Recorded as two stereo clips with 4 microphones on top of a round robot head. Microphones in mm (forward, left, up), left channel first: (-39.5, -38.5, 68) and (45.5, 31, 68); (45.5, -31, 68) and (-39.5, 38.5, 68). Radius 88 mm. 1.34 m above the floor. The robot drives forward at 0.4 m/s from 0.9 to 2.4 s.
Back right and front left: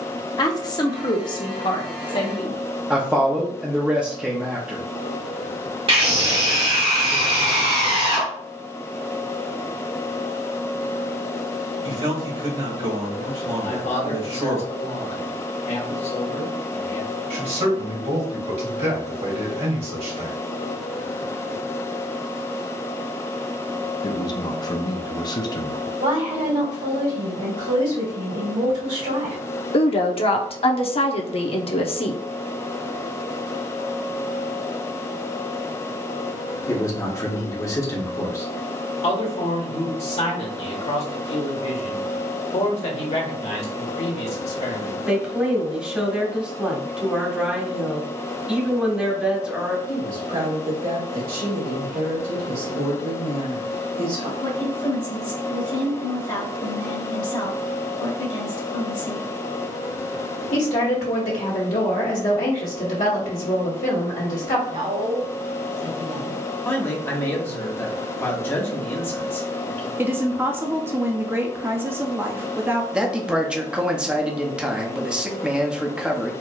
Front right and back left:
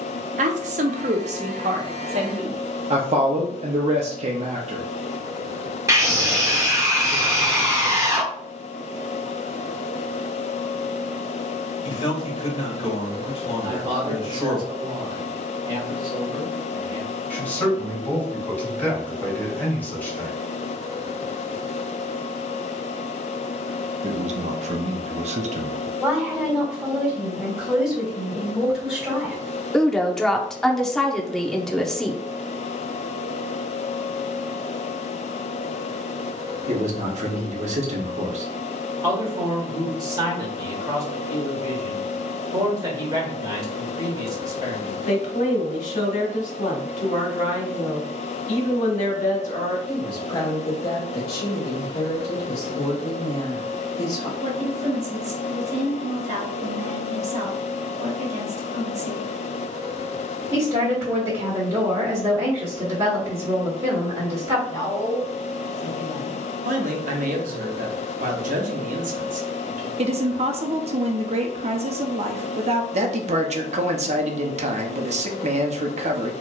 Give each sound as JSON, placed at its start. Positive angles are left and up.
{"t": 0.4, "sound": "a woman speaking", "azimuth_deg": 160, "distance_m": 0.6}
{"t": 2.9, "sound": "a man speaking", "azimuth_deg": 120, "distance_m": 0.6}
{"t": 5.9, "sound": "a scream", "azimuth_deg": 75, "distance_m": 1.2}
{"t": 11.8, "sound": "a man speaking", "azimuth_deg": 0, "distance_m": 2.0}
{"t": 13.6, "sound": "a man speaking", "azimuth_deg": -170, "distance_m": 1.3}
{"t": 17.3, "sound": "a man speaking", "azimuth_deg": 35, "distance_m": 2.0}
{"t": 24.0, "sound": "a man speaking", "azimuth_deg": 165, "distance_m": 0.6}
{"t": 26.0, "sound": "a woman speaking", "azimuth_deg": 55, "distance_m": 2.5}
{"t": 29.7, "sound": "a woman speaking", "azimuth_deg": -125, "distance_m": 0.8}
{"t": 36.7, "sound": "a man speaking", "azimuth_deg": 155, "distance_m": 1.0}
{"t": 39.0, "sound": "a man speaking", "azimuth_deg": -165, "distance_m": 1.6}
{"t": 45.1, "sound": "a woman speaking", "azimuth_deg": -40, "distance_m": 1.4}
{"t": 49.9, "sound": "a woman speaking", "azimuth_deg": 0, "distance_m": 1.9}
{"t": 54.4, "sound": "a woman speaking", "azimuth_deg": 165, "distance_m": 1.4}
{"t": 60.5, "sound": "a woman speaking", "azimuth_deg": -155, "distance_m": 1.5}
{"t": 64.7, "sound": "a woman speaking", "azimuth_deg": 20, "distance_m": 2.0}
{"t": 66.7, "sound": "a man speaking", "azimuth_deg": 150, "distance_m": 0.9}
{"t": 70.0, "sound": "a woman speaking", "azimuth_deg": 110, "distance_m": 0.7}
{"t": 72.9, "sound": "a man speaking", "azimuth_deg": 120, "distance_m": 0.7}